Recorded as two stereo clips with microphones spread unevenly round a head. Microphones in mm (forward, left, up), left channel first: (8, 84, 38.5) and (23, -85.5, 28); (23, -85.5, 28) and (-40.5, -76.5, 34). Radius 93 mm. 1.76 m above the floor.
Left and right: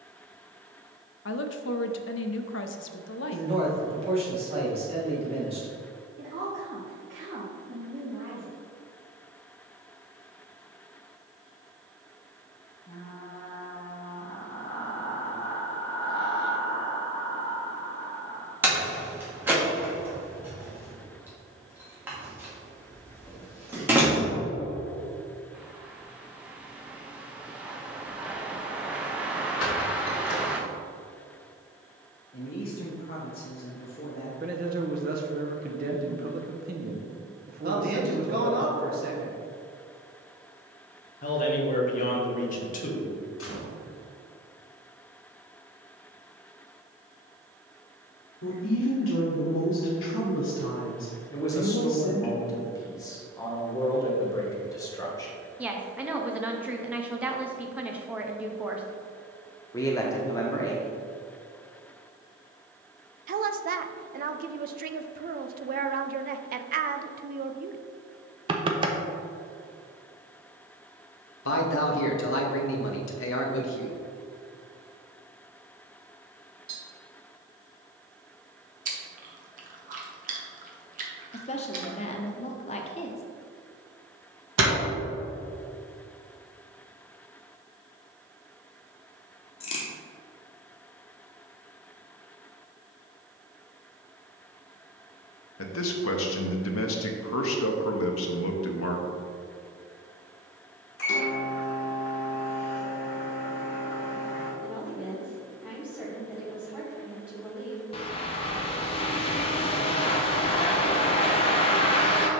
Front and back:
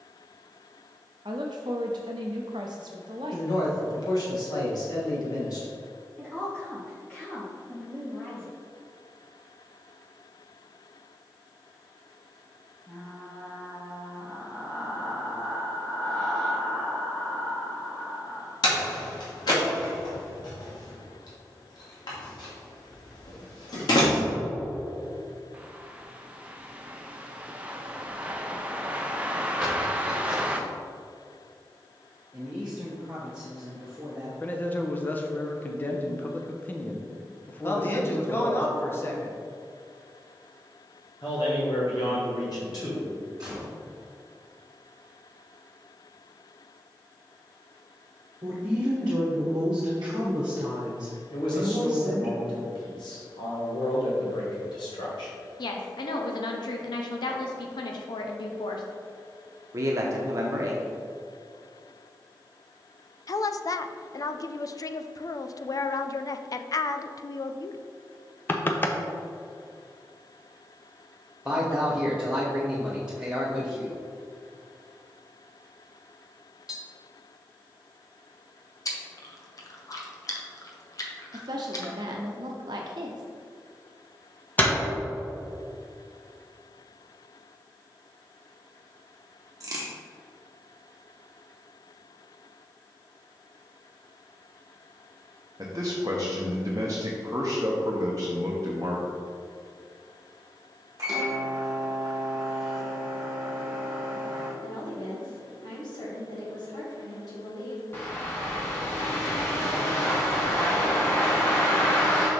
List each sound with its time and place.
1.2 s a woman speaking: 120° left, 0.5 m
3.3 s a man speaking: 30° right, 2.5 m
6.2 s a woman speaking: 70° right, 2.5 m
12.9 s frying: 65° left, 1.2 m
18.6 s a door slam: 5° right, 2 m
25.5 s a bird: 170° right, 0.5 m
29.6 s a squeak: 95° left, 2 m
32.3 s a man speaking: 100° left, 0.9 m
34.4 s a man speaking: 65° right, 0.9 m
37.6 s a man speaking: 55° right, 1.0 m
41.2 s a man speaking: 55° left, 1.5 m
43.4 s a gunshot: 100° left, 2.5 m
48.4 s a woman speaking: 115° left, 1.2 m
51.3 s a man speaking: 25° left, 1.6 m
55.6 s a woman speaking: straight ahead, 0.8 m
59.7 s a man speaking: 160° left, 0.9 m
63.3 s a woman speaking: 45° right, 0.5 m
68.5 s knocking: 40° right, 0.5 m
71.5 s a man speaking: 90° left, 1.0 m
76.7 s tapping: 105° right, 1.7 m
78.8 s chewing: 40° right, 1.3 m
81.3 s a woman speaking: 150° left, 0.7 m
84.6 s a door slam: 70° right, 1.8 m
89.6 s a crack: 140° left, 0.9 m
95.6 s a man speaking: 100° left, 0.8 m
101.0 s a microwave: 115° left, 1.3 m
104.6 s a woman speaking: straight ahead, 2.5 m
107.9 s a bird: 60° left, 0.6 m